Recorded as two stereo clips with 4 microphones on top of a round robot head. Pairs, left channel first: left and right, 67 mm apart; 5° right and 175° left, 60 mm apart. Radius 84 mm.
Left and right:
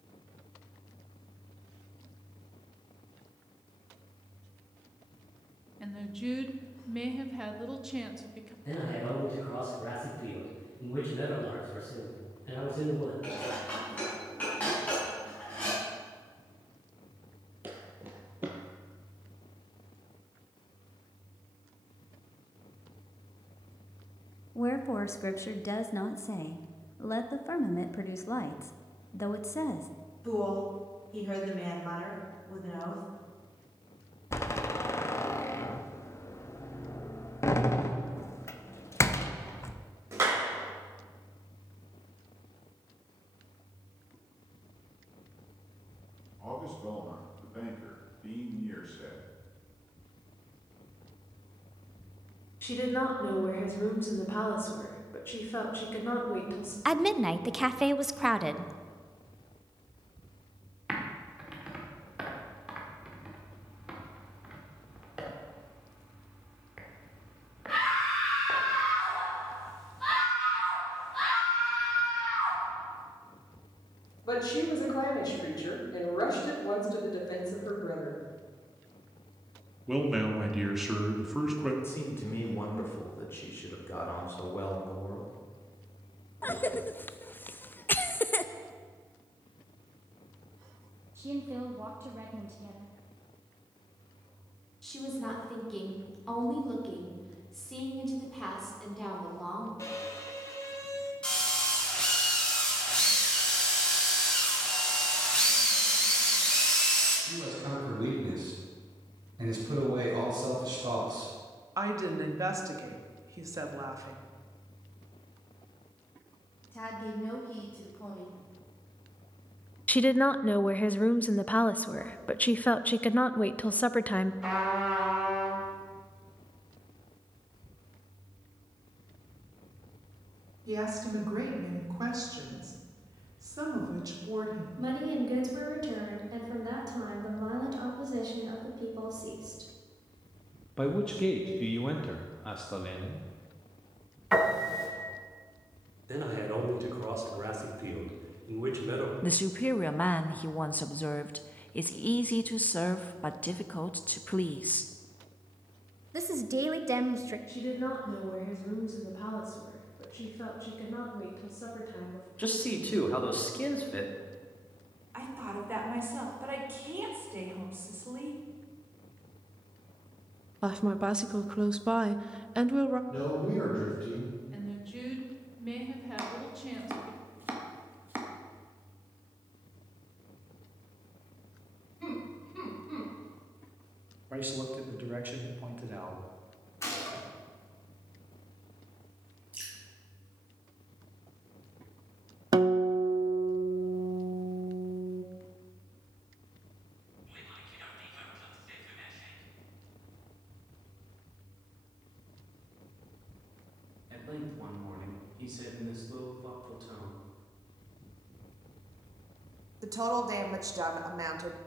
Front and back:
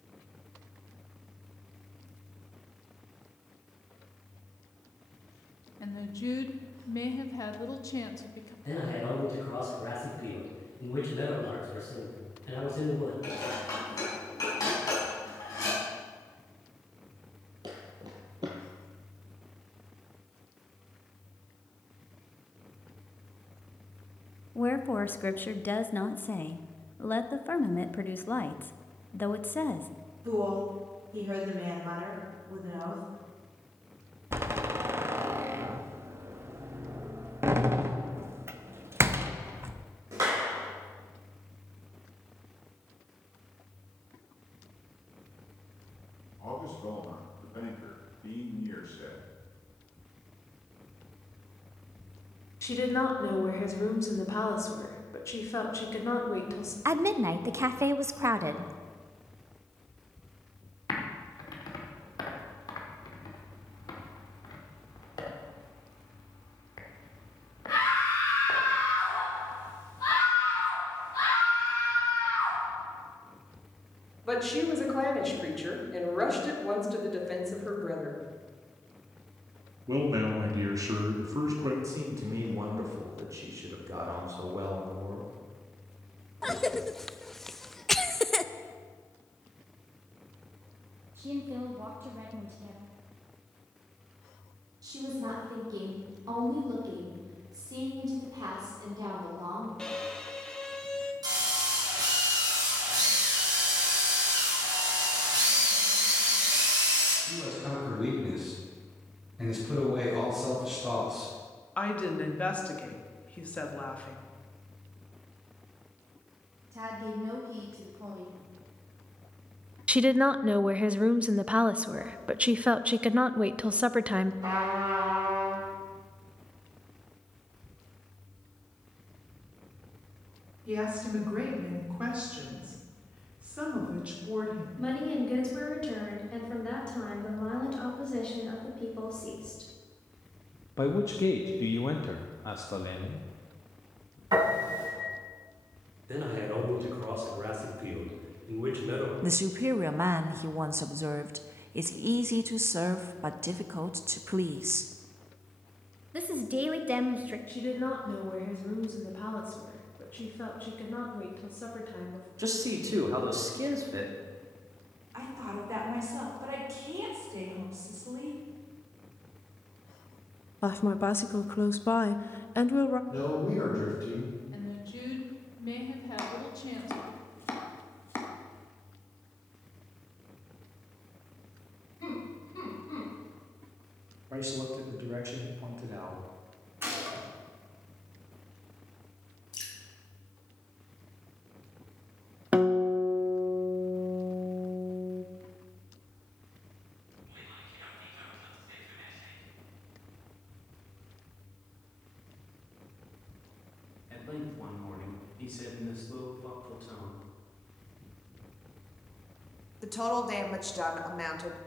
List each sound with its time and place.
5.8 s a woman speaking: 10° right, 1.1 m
8.7 s a man speaking: 35° left, 5.5 m
13.2 s dishes clattering: 20° left, 4.5 m
17.6 s footsteps: 145° right, 1.0 m
24.6 s a woman speaking: 50° left, 0.7 m
30.2 s a woman speaking: 165° left, 4.5 m
34.3 s a door slam: 130° left, 0.8 m
40.1 s a clap: 140° right, 2.5 m
46.4 s a man speaking: 5° left, 6.5 m
52.6 s a woman speaking: 30° left, 1.9 m
56.9 s a woman speaking: 175° right, 0.7 m
60.9 s typing on a keyboard: 10° right, 1.7 m
67.7 s a scream: 5° left, 6 m
74.2 s a woman speaking: 85° left, 3 m
79.9 s a man speaking: 175° right, 1.6 m
81.8 s a man speaking: 145° left, 2 m
86.4 s a cough: 75° left, 0.5 m
91.2 s a woman speaking: 140° right, 1.2 m
94.8 s a woman speaking: 175° left, 2.5 m
99.8 s a violin: 70° left, 1.6 m
101.2 s a drill: 165° left, 3.5 m
107.3 s a man speaking: 105° right, 3.5 m
111.8 s a woman speaking: 70° right, 1.6 m
116.7 s a woman speaking: 145° left, 1.5 m
119.9 s a woman speaking: 130° left, 0.5 m
124.4 s a trumpet: 170° right, 5 m
130.7 s a woman speaking: 115° right, 2.5 m
134.8 s a woman speaking: 80° right, 3 m
140.8 s a man speaking: 15° left, 0.9 m
144.3 s a piano: 175° right, 4.5 m
146.1 s a man speaking: 135° right, 2.5 m
149.2 s a woman speaking: 150° left, 0.6 m
156.1 s a woman speaking: 125° right, 0.7 m
157.5 s a woman speaking: 50° left, 1.5 m
162.4 s a man speaking: 155° left, 1.9 m
165.1 s a woman speaking: 145° right, 2.5 m
170.6 s a woman speaking: 20° right, 0.6 m
173.1 s a man speaking: 15° left, 3.5 m
174.5 s a woman speaking: 5° right, 2.0 m
176.2 s chopping: 40° right, 1.5 m
182.0 s laughter: 5° left, 5.5 m
184.3 s a man speaking: 150° right, 2.5 m
186.8 s a gunshot: 130° left, 2.5 m
189.5 s dripping: 20° right, 2.5 m
192.5 s a guitar: 115° right, 0.6 m
197.3 s whispering: 170° right, 4.5 m
204.1 s a man speaking: 70° right, 4 m
209.8 s a woman speaking: 95° right, 1.2 m